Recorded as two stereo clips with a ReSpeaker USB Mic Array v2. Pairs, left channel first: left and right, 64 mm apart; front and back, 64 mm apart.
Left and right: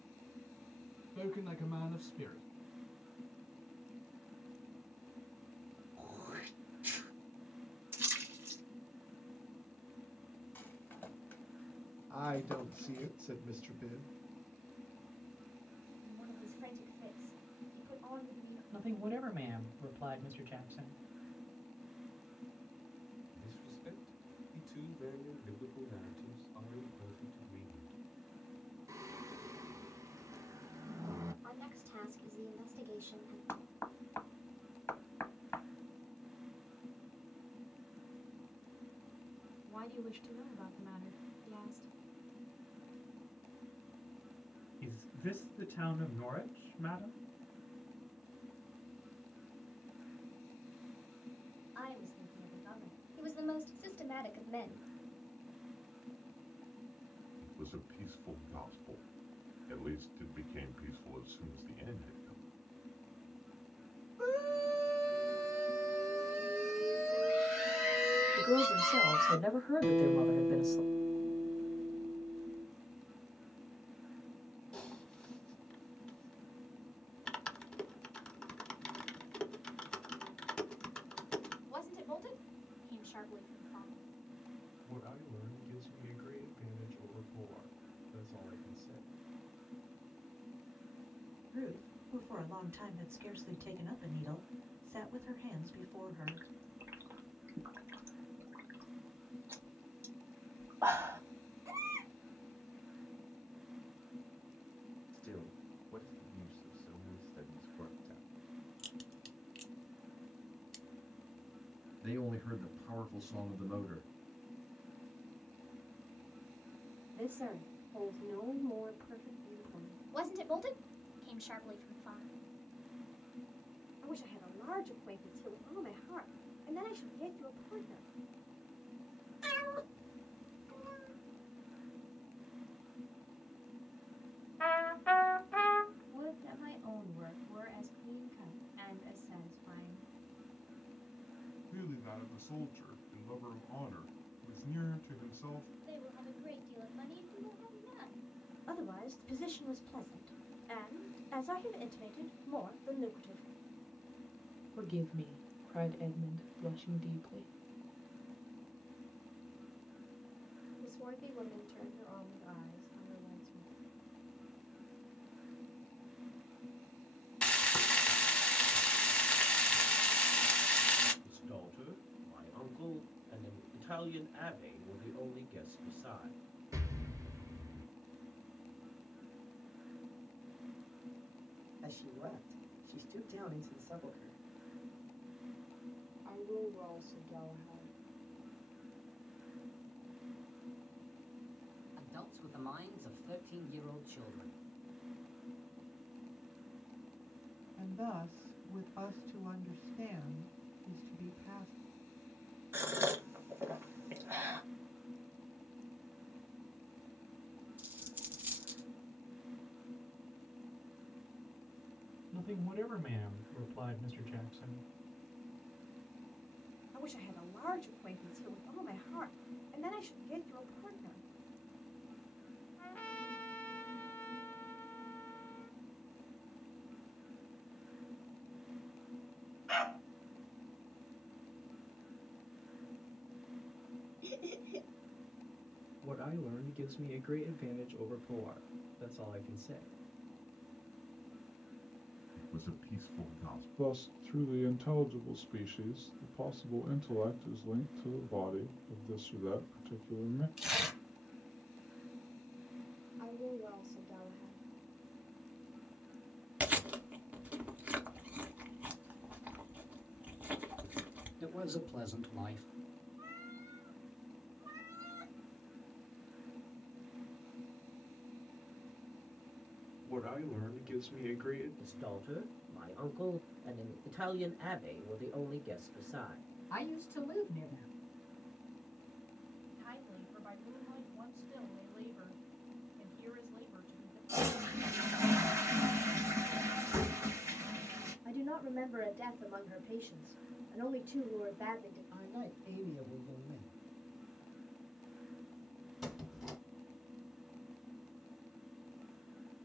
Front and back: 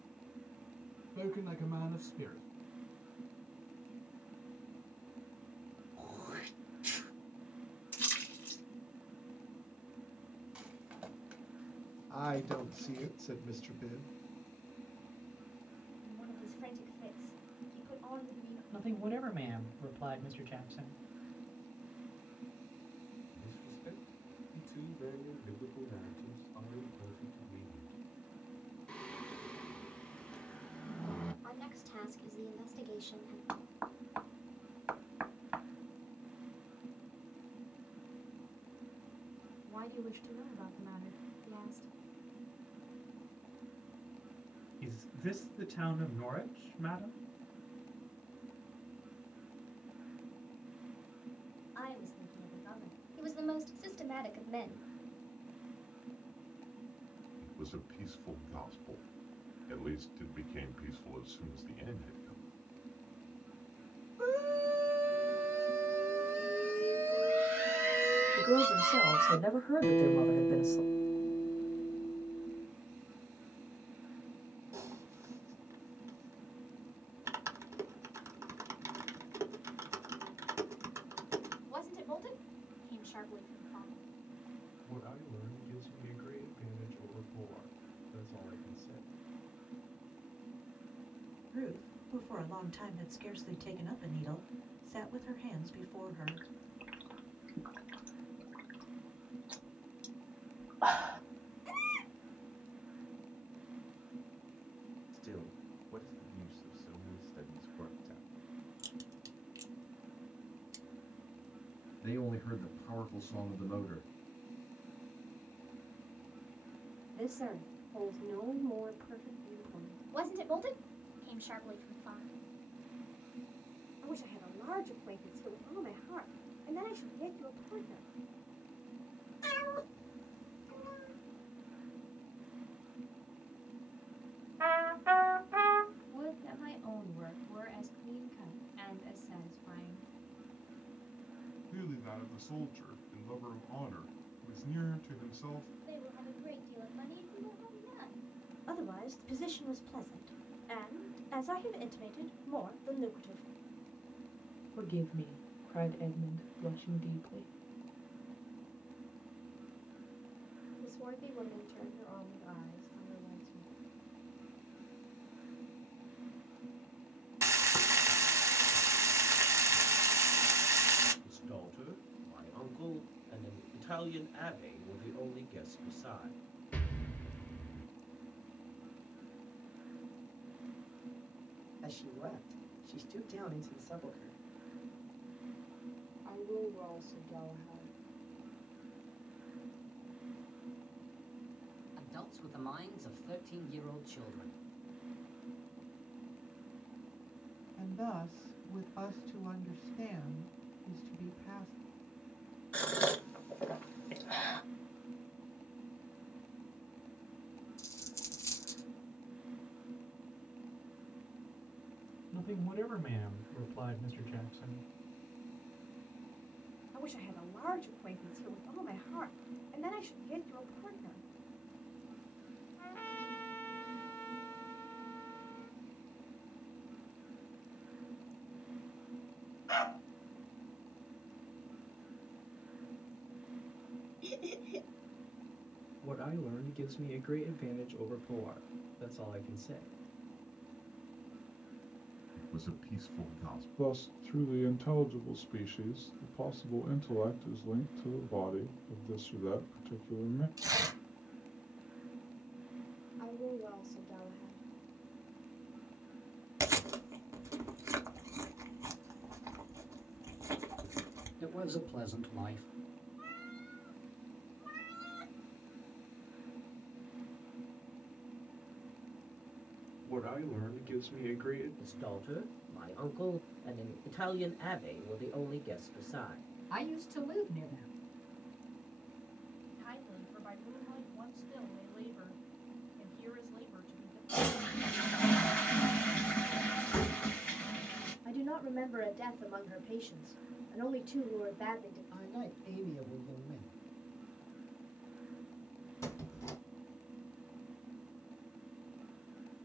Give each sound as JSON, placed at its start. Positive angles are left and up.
{"t": 1.1, "sound": "a man speaking", "azimuth_deg": -165, "distance_m": 1.4}
{"t": 6.0, "sound": "throat clearing", "azimuth_deg": -130, "distance_m": 1.1}
{"t": 7.9, "sound": "a splash", "azimuth_deg": -50, "distance_m": 1.2}
{"t": 10.6, "sound": "a rattle", "azimuth_deg": 120, "distance_m": 0.8}
{"t": 12.1, "sound": "a woman speaking", "azimuth_deg": -75, "distance_m": 1.0}
{"t": 16.0, "sound": "a woman speaking", "azimuth_deg": -85, "distance_m": 1.8}
{"t": 18.7, "sound": "a man speaking", "azimuth_deg": -125, "distance_m": 1.3}
{"t": 23.3, "sound": "a man speaking", "azimuth_deg": 0, "distance_m": 1.4}
{"t": 28.9, "sound": "singing", "azimuth_deg": -70, "distance_m": 0.5}
{"t": 31.4, "sound": "a woman speaking", "azimuth_deg": -95, "distance_m": 1.9}
{"t": 33.5, "sound": "knocking", "azimuth_deg": 120, "distance_m": 0.9}
{"t": 39.7, "sound": "a woman speaking", "azimuth_deg": -175, "distance_m": 1.2}
{"t": 44.8, "sound": "a man speaking", "azimuth_deg": 85, "distance_m": 1.7}
{"t": 51.8, "sound": "a woman speaking", "azimuth_deg": -25, "distance_m": 1.3}
{"t": 53.2, "sound": "a woman speaking", "azimuth_deg": 95, "distance_m": 1.2}
{"t": 57.4, "sound": "a man speaking", "azimuth_deg": -105, "distance_m": 1.1}
{"t": 64.2, "sound": "a scream", "azimuth_deg": -170, "distance_m": 1.4}
{"t": 68.4, "sound": "a woman speaking", "azimuth_deg": 5, "distance_m": 1.4}
{"t": 69.8, "sound": "a guitar", "azimuth_deg": 15, "distance_m": 1.4}
{"t": 74.7, "sound": "typing on a keyboard", "azimuth_deg": 165, "distance_m": 0.6}
{"t": 81.7, "sound": "a woman speaking", "azimuth_deg": 35, "distance_m": 1.6}
{"t": 84.8, "sound": "a man speaking", "azimuth_deg": -10, "distance_m": 1.9}
{"t": 91.5, "sound": "a woman speaking", "azimuth_deg": -95, "distance_m": 1.5}
{"t": 96.3, "sound": "a gasp", "azimuth_deg": -115, "distance_m": 0.8}
{"t": 101.7, "sound": "a baby crying", "azimuth_deg": -90, "distance_m": 1.4}
{"t": 105.1, "sound": "a man speaking", "azimuth_deg": 100, "distance_m": 1.1}
{"t": 108.8, "sound": "a crack", "azimuth_deg": 180, "distance_m": 0.9}
{"t": 112.0, "sound": "a man speaking", "azimuth_deg": -10, "distance_m": 2.0}
{"t": 117.1, "sound": "a woman speaking", "azimuth_deg": -105, "distance_m": 1.7}
{"t": 120.1, "sound": "a woman speaking", "azimuth_deg": -175, "distance_m": 1.1}
{"t": 124.0, "sound": "a woman speaking", "azimuth_deg": -170, "distance_m": 1.3}
{"t": 129.4, "sound": "a cat meowing", "azimuth_deg": -5, "distance_m": 1.2}
{"t": 134.6, "sound": "a trumpet", "azimuth_deg": 160, "distance_m": 0.8}
{"t": 136.1, "sound": "a woman speaking", "azimuth_deg": -85, "distance_m": 1.7}
{"t": 141.7, "sound": "a man speaking", "azimuth_deg": 55, "distance_m": 1.3}
{"t": 145.8, "sound": "a woman speaking", "azimuth_deg": -155, "distance_m": 1.3}
{"t": 148.7, "sound": "a woman speaking", "azimuth_deg": 50, "distance_m": 0.9}
{"t": 154.8, "sound": "a woman speaking", "azimuth_deg": -5, "distance_m": 1.0}
{"t": 160.8, "sound": "a woman speaking", "azimuth_deg": 20, "distance_m": 0.9}
{"t": 167.4, "sound": "frying", "azimuth_deg": 160, "distance_m": 0.6}
{"t": 171.2, "sound": "a man speaking", "azimuth_deg": -110, "distance_m": 1.3}
{"t": 176.7, "sound": "an explosion", "azimuth_deg": -65, "distance_m": 1.0}
{"t": 181.8, "sound": "a man speaking", "azimuth_deg": -95, "distance_m": 1.4}
{"t": 186.2, "sound": "a woman speaking", "azimuth_deg": -140, "distance_m": 1.4}
{"t": 192.0, "sound": "a man speaking", "azimuth_deg": -80, "distance_m": 1.5}
{"t": 197.8, "sound": "a woman speaking", "azimuth_deg": -65, "distance_m": 1.6}
{"t": 202.7, "sound": "a gasp", "azimuth_deg": -60, "distance_m": 0.9}
{"t": 207.8, "sound": "a dropped coin", "azimuth_deg": -30, "distance_m": 0.8}
{"t": 212.3, "sound": "a man speaking", "azimuth_deg": -5, "distance_m": 1.9}
{"t": 216.9, "sound": "a woman speaking", "azimuth_deg": 20, "distance_m": 1.2}
{"t": 222.8, "sound": "a trumpet", "azimuth_deg": 40, "distance_m": 0.6}
{"t": 229.7, "sound": "a dog barking", "azimuth_deg": 5, "distance_m": 0.8}
{"t": 234.2, "sound": "laughter", "azimuth_deg": -105, "distance_m": 1.7}
{"t": 236.0, "sound": "a man speaking", "azimuth_deg": -65, "distance_m": 1.2}
{"t": 242.4, "sound": "a man speaking", "azimuth_deg": 70, "distance_m": 1.8}
{"t": 243.8, "sound": "a man speaking", "azimuth_deg": -40, "distance_m": 0.9}
{"t": 250.6, "sound": "tearing paper", "azimuth_deg": -170, "distance_m": 1.0}
{"t": 253.2, "sound": "a woman speaking", "azimuth_deg": -65, "distance_m": 1.1}
{"t": 256.6, "sound": "chewing", "azimuth_deg": -155, "distance_m": 0.7}
{"t": 261.4, "sound": "a man speaking", "azimuth_deg": -160, "distance_m": 1.2}
{"t": 263.2, "sound": "a cat meowing", "azimuth_deg": -90, "distance_m": 1.6}
{"t": 270.1, "sound": "a man speaking", "azimuth_deg": -155, "distance_m": 1.1}
{"t": 271.8, "sound": "a man speaking", "azimuth_deg": -50, "distance_m": 1.0}
{"t": 276.7, "sound": "a woman speaking", "azimuth_deg": 65, "distance_m": 1.8}
{"t": 279.7, "sound": "a woman speaking", "azimuth_deg": -100, "distance_m": 1.3}
{"t": 284.3, "sound": "a toilet flushing", "azimuth_deg": -65, "distance_m": 1.2}
{"t": 288.2, "sound": "a woman speaking", "azimuth_deg": -115, "distance_m": 1.6}
{"t": 292.1, "sound": "a man speaking", "azimuth_deg": -80, "distance_m": 1.3}
{"t": 296.0, "sound": "a squeak", "azimuth_deg": -5, "distance_m": 1.4}